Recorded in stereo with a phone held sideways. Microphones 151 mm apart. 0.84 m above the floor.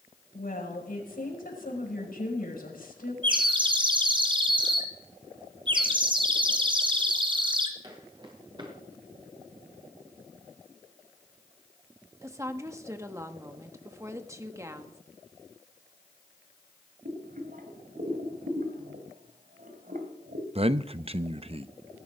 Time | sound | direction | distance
0.3 | a woman speaking | 75° left (ahead or behind) | 5 m
3.2 | a bird | 35° right (ahead or behind) | 2.5 m
7.8 | footsteps | 30° right (ahead or behind) | 3.5 m
12.2 | a woman speaking | 20° right (ahead or behind) | 1.2 m
17.1 | boiling | 70° right (ahead or behind) | 2.5 m
20.6 | a man speaking | 40° right (ahead or behind) | 0.6 m